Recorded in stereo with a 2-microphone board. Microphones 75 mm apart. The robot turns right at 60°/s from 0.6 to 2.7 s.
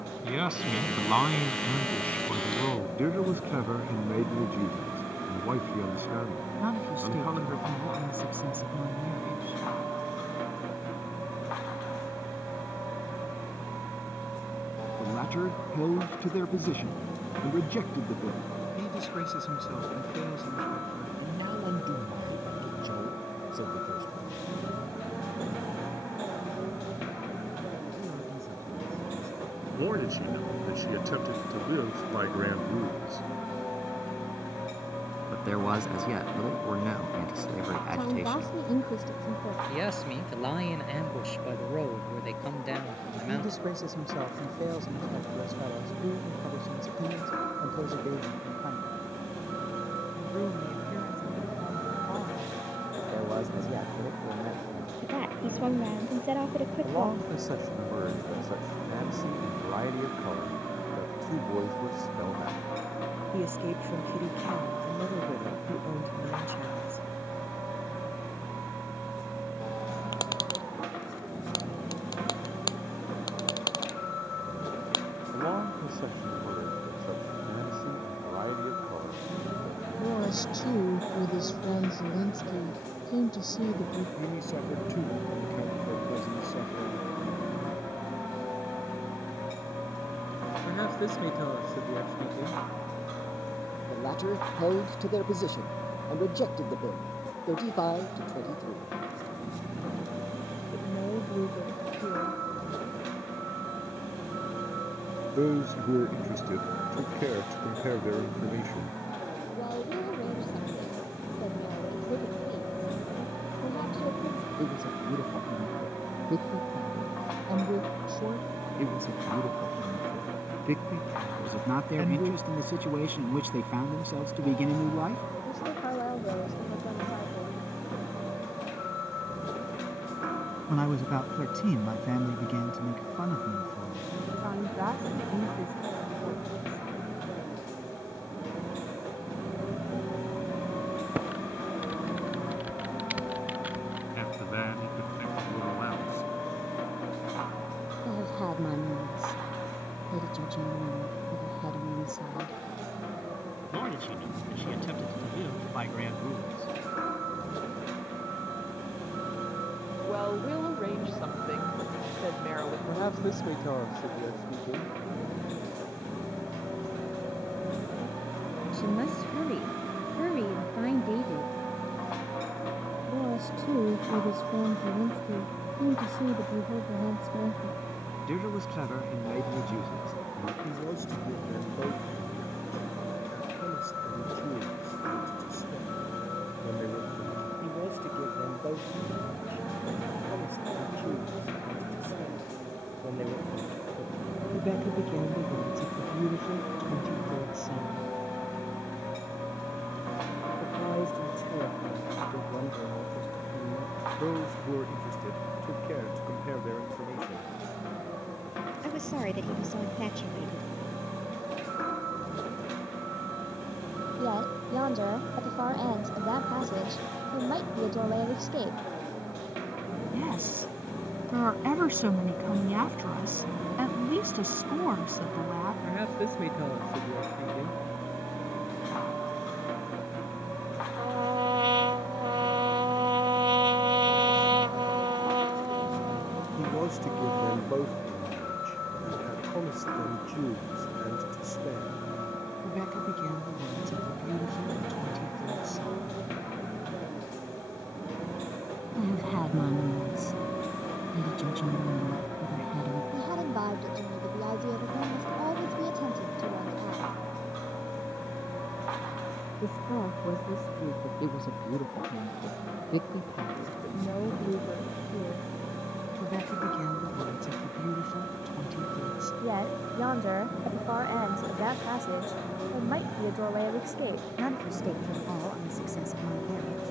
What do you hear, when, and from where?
0.2 s a man speaking: 15° right (ahead or behind); by 2.9 s 25° left (ahead or behind)
3.0 s a man speaking: 30° right (ahead or behind)
6.6 s a woman speaking: 25° right (ahead or behind)
15.0 s a man speaking: 25° left (ahead or behind)
18.8 s a man speaking: centre (ahead or behind)
21.2 s a man speaking: 70° right (ahead or behind)
27.9 s a man speaking: 45° right (ahead or behind)
29.8 s a man speaking: 50° right (ahead or behind)
35.3 s a man speaking: 10° right (ahead or behind)
37.9 s a woman speaking: 60° left (ahead or behind)
39.7 s a man speaking: 5° left (ahead or behind)
43.3 s a man speaking: 50° right (ahead or behind)
50.1 s a woman speaking: 15° left (ahead or behind)
53.0 s a man speaking: 45° right (ahead or behind)
55.0 s a woman speaking: 25° right (ahead or behind)
56.8 s a man speaking: 55° right (ahead or behind)
63.3 s a woman speaking: 30° right (ahead or behind)
70.1 s tapping: 60° left (ahead or behind)
75.3 s a man speaking: 80° right
80.0 s a woman speaking: 65° left (ahead or behind)
84.2 s a man speaking: 45° left (ahead or behind)
90.7 s a man speaking: 55° left (ahead or behind)
93.9 s a man speaking: 50° left (ahead or behind)
100.7 s a woman speaking: 40° left (ahead or behind)
105.3 s a man speaking: 40° right (ahead or behind)
109.5 s a woman speaking: 70° left (ahead or behind)
114.6 s a woman speaking: 80° right
118.8 s a woman speaking: 30° right (ahead or behind)
121.4 s a man speaking: 25° right (ahead or behind)
125.5 s a woman speaking: 50° left (ahead or behind)
130.7 s a man speaking: 5° left (ahead or behind)
134.4 s a woman speaking: 25° right (ahead or behind)
141.1 s typing on a keyboard: 20° right (ahead or behind)
144.1 s a man speaking: 35° left (ahead or behind)
148.1 s a woman speaking: 10° right (ahead or behind)
153.7 s a man speaking: 20° left (ahead or behind)
160.0 s a woman speaking: 10° right (ahead or behind)
162.9 s a man speaking: 60° left (ahead or behind)
168.7 s a woman speaking: 10° left (ahead or behind)
173.1 s a woman speaking: 45° right (ahead or behind)
178.3 s a man speaking: 5° right (ahead or behind)
180.6 s a man speaking: 40° left (ahead or behind)
187.6 s a man speaking: 30° right (ahead or behind)
194.5 s a woman speaking: 10° right (ahead or behind)
200.6 s a man speaking: 70° left (ahead or behind)
204.2 s a man speaking: centre (ahead or behind)
208.8 s a woman speaking: 10° left (ahead or behind)
214.2 s a woman speaking: 60° right (ahead or behind)
220.1 s a woman speaking: 30° right (ahead or behind)
225.8 s a man speaking: 30° right (ahead or behind)
231.0 s a trumpet: 75° right (ahead or behind)
236.6 s a man speaking: centre (ahead or behind)
242.6 s a woman speaking: centre (ahead or behind)
249.0 s a woman speaking: centre (ahead or behind)
253.1 s a woman speaking: 75° right (ahead or behind)
259.6 s a woman speaking: 50° left (ahead or behind)
261.2 s a woman speaking: 85° left
263.8 s a woman speaking: 30° left (ahead or behind)
266.2 s a woman speaking: 10° right (ahead or behind)
269.4 s a woman speaking: 55° right (ahead or behind)
274.4 s a woman speaking: 5° right (ahead or behind)